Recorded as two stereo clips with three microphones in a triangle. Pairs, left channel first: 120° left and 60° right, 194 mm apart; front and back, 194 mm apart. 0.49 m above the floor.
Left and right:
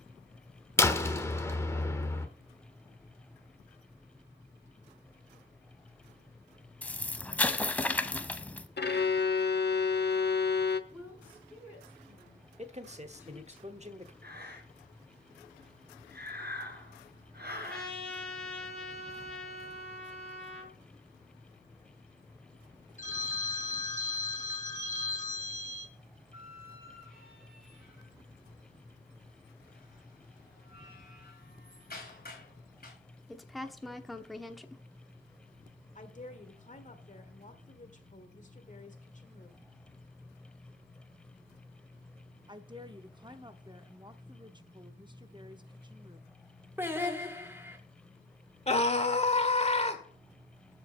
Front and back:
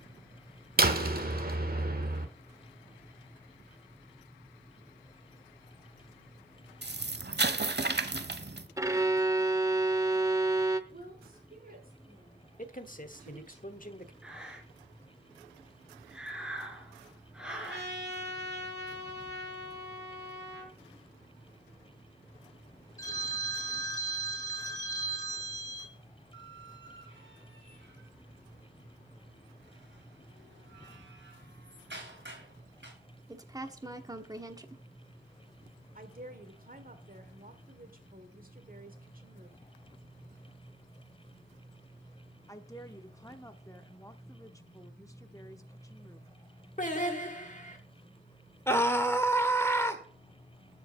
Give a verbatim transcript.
It consists in expunging the... It's past my comprehension. I dare you to climb up there and walk the ridgepole of Mister Barry's kitchen room. I dare you to climb up there and walk the ridgepole of Mister Barry's kitchen room.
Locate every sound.
0.8 s a door slam: 165° right, 1.2 m
6.8 s an explosion: 155° right, 0.7 m
8.8 s a violin: 105° left, 0.7 m
10.9 s a woman speaking: 140° right, 5 m
12.6 s a man speaking: 20° right, 1.0 m
14.2 s breathing: 95° right, 2.5 m
17.5 s a trumpet: 155° right, 4 m
23.0 s a phone ringing: 70° left, 3 m
26.3 s a squeak: 160° left, 5 m
33.3 s a woman speaking: 150° right, 1.0 m
36.0 s a woman speaking: 155° left, 1.7 m
42.5 s a woman speaking: 45° right, 0.7 m
46.8 s singing: 10° left, 1.5 m
48.7 s a scream: 75° left, 1.7 m